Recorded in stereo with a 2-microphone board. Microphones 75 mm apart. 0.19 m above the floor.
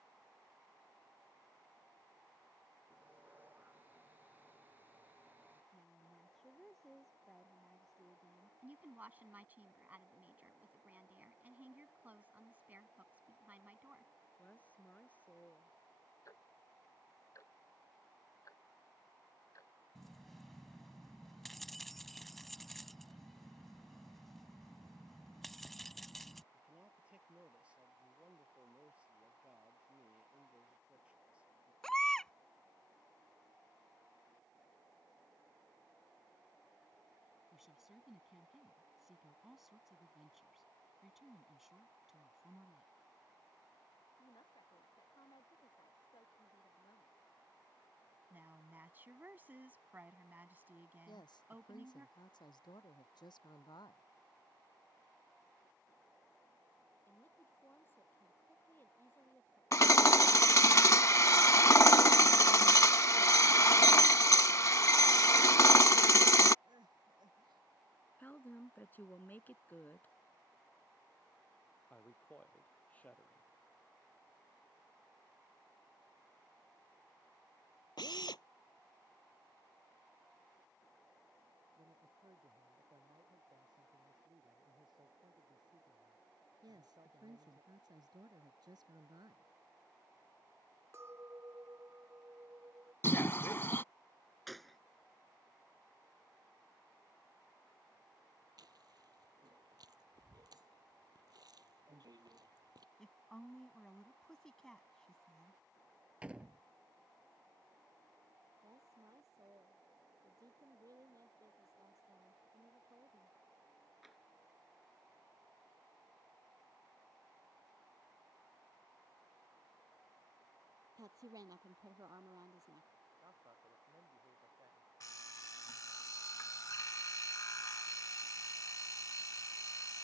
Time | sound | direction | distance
2.9 | sawing | 25° right (ahead or behind) | ?
5.7 | a woman speaking | 5° left (ahead or behind) | ?
8.6 | a woman speaking | 20° right (ahead or behind) | ?
14.4 | a woman speaking | 20° left (ahead or behind) | ?
16.2 | ticking | 45° left (ahead or behind) | ?
19.9 | keys jangling | 5° left (ahead or behind) | ?
26.5 | a man speaking | 15° right (ahead or behind) | ?
31.8 | a baby crying | 10° left (ahead or behind) | ?
37.5 | a woman speaking | 5° right (ahead or behind) | ?
44.2 | a woman speaking | 85° left | ?
48.3 | a woman speaking | 25° right (ahead or behind) | ?
51.1 | a woman speaking | 75° left (ahead or behind) | ?
57.1 | a woman speaking | 30° left (ahead or behind) | ?
59.7 | hammering | 45° left (ahead or behind) | ?
66.7 | crying | 70° right (ahead or behind) | ?
68.2 | a woman speaking | 25° left (ahead or behind) | ?
71.9 | a man speaking | 20° left (ahead or behind) | ?
78.0 | a drill | 70° left (ahead or behind) | ?
81.8 | a man speaking | 70° right (ahead or behind) | ?
86.6 | a woman speaking | 65° right (ahead or behind) | ?
90.9 | a clink | 40° right (ahead or behind) | ?
93.0 | a bird | 30° left (ahead or behind) | ?
94.5 | a gunshot | centre (ahead or behind) | ?
98.6 | chewing | 60° right (ahead or behind) | ?
103.0 | a woman speaking | 10° left (ahead or behind) | ?
106.2 | a door slam | 15° right (ahead or behind) | ?
108.6 | a woman speaking | 50° right (ahead or behind) | ?
114.0 | tapping | centre (ahead or behind) | ?
121.0 | a woman speaking | 55° right (ahead or behind) | ?
123.2 | a man speaking | 60° right (ahead or behind) | ?
125.0 | an alarm clock | 50° left (ahead or behind) | ?